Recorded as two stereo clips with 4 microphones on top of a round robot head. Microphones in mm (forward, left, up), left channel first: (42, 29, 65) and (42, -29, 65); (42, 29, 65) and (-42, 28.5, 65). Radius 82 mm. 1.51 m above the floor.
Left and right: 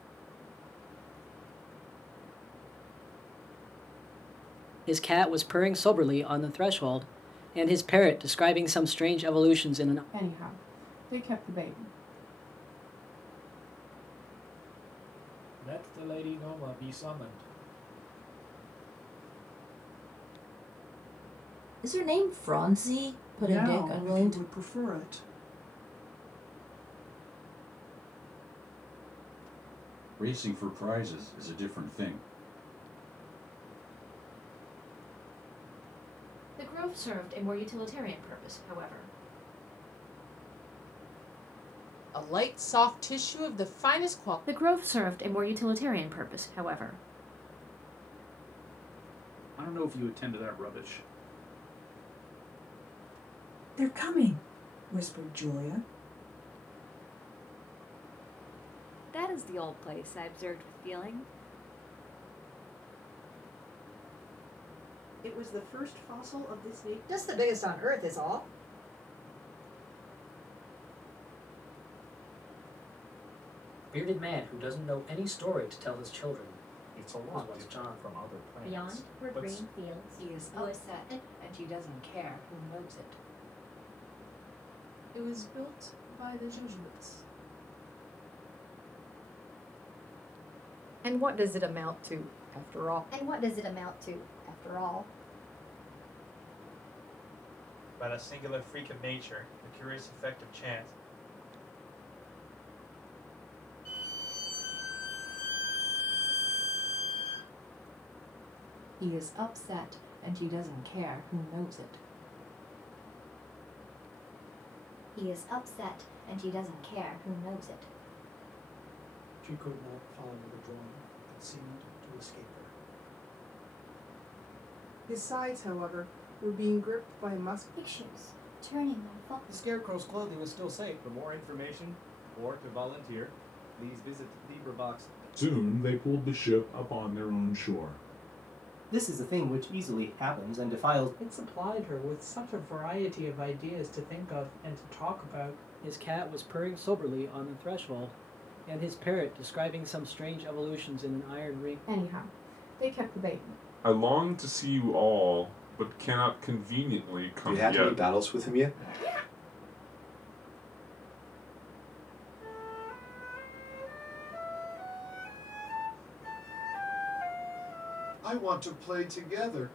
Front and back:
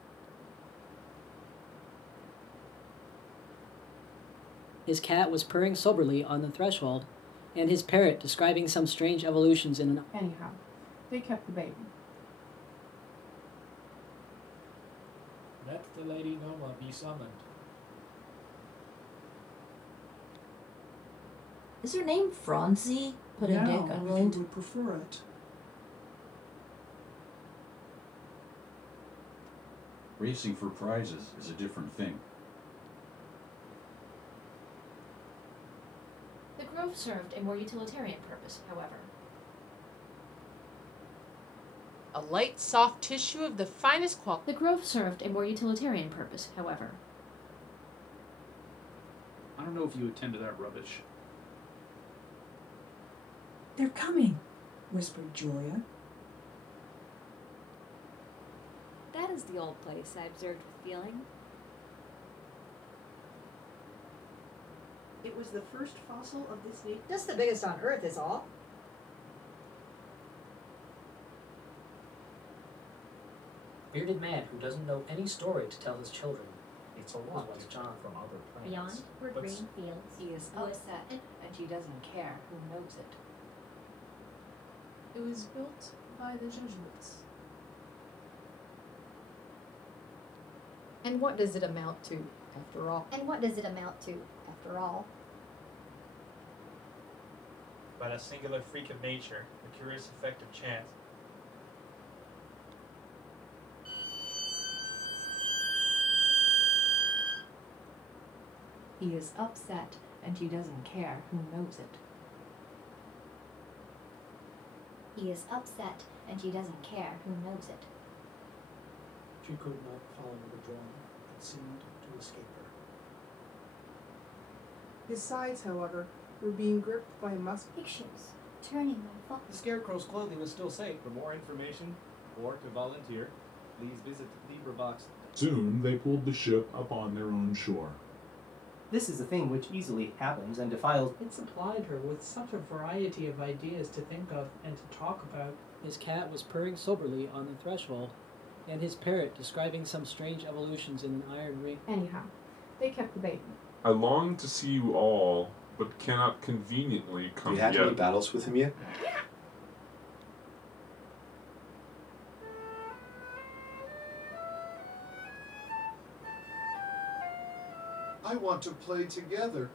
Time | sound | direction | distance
4.9 | a man speaking | 10° right | 0.6 m
10.1 | a woman speaking | 105° right | 1.8 m
15.6 | a man speaking | 175° left | 1.5 m
21.8 | a woman speaking | 95° right | 1.8 m
23.4 | a woman speaking | 155° right | 1.6 m
30.2 | a man speaking | 110° right | 0.9 m
36.6 | a woman speaking | 165° right | 2 m
42.1 | a woman speaking | 100° left | 0.7 m
44.5 | a woman speaking | 40° right | 0.6 m
49.6 | a man speaking | 150° right | 1.5 m
53.8 | a woman speaking | 150° right | 1.5 m
59.1 | a woman speaking | 25° left | 0.5 m
65.2 | a woman speaking | 165° right | 1.9 m
67.1 | a woman speaking | 115° right | 1.6 m
73.9 | a man speaking | straight behind | 3 m
77.0 | a man speaking | 170° right | 2.5 m
78.6 | a woman speaking | 160° right | 1.3 m
80.2 | a woman speaking | 170° left | 3 m
85.1 | a woman speaking | 130° right | 1.6 m
91.0 | a woman speaking | 35° right | 0.7 m
93.1 | a woman speaking | 155° left | 1.7 m
98.0 | a man speaking | 160° left | 3 m
103.8 | a violin | 155° left | 1.9 m
109.0 | a woman speaking | 100° right | 1.1 m
115.2 | a woman speaking | 175° left | 2.0 m
119.4 | a man speaking | straight behind | 3 m
125.1 | a woman speaking | 120° right | 1.5 m
127.8 | a woman speaking | 105° right | 1.5 m
129.5 | a man speaking | 100° right | 1.4 m
131.0 | a man speaking | 140° right | 0.9 m
135.4 | a man speaking | 140° left | 0.9 m
138.9 | a man speaking | 105° right | 1.8 m
141.2 | a woman speaking | 160° right | 1.9 m
145.8 | a man speaking | 155° right | 0.7 m
151.9 | a woman speaking | 80° right | 1.0 m
153.8 | a man speaking | 130° right | 1.1 m
157.4 | a man speaking | 175° left | 2 m
158.8 | a zipper | 100° left | 0.7 m
162.4 | a flute | 170° left | 3 m
168.2 | a man speaking | 175° left | 3 m